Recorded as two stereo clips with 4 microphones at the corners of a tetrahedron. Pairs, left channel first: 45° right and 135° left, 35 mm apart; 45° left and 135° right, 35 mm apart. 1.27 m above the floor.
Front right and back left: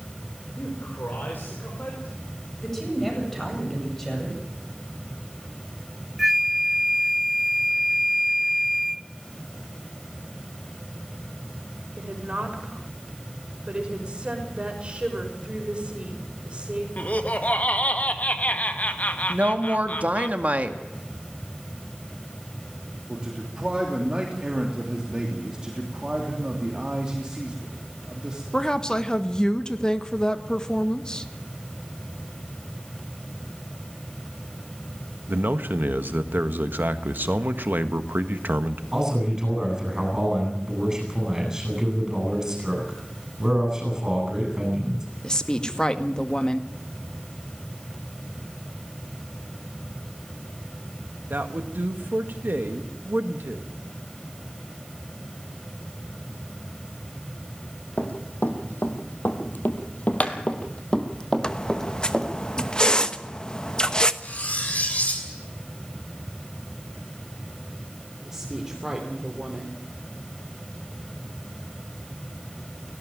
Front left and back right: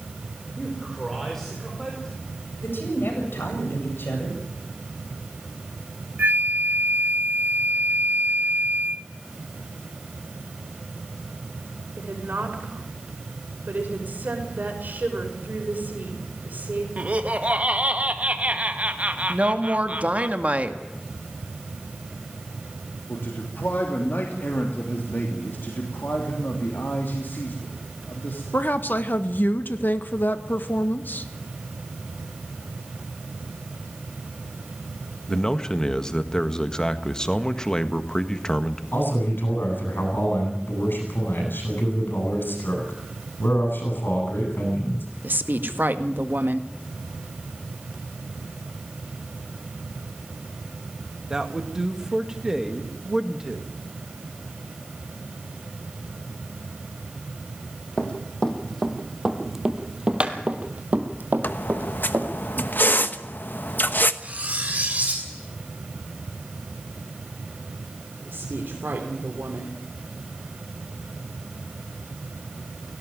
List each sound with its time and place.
0.6 s a man speaking: 40° right, 4.5 m
2.6 s a woman speaking: 35° left, 8 m
6.2 s a flute: 145° right, 0.5 m
12.0 s a woman speaking: 170° right, 6 m
17.0 s laughter: 90° right, 2 m
19.3 s a woman speaking: 175° left, 1.9 m
23.1 s a man speaking: 65° left, 3 m
28.5 s a woman speaking: 20° left, 1.4 m
35.3 s a man speaking: 115° left, 1.5 m
38.9 s a man speaking: 60° left, 9.5 m
45.2 s a woman speaking: 115° right, 1.7 m
51.3 s a man speaking: 150° left, 2 m
58.0 s running footsteps: 20° right, 3 m; by 62.3 s 135° right, 3.5 m
61.4 s a squeak: 20° left, 1.1 m
64.2 s cutlery clinking: 90° right, 5.5 m
68.2 s a woman speaking: 150° right, 3 m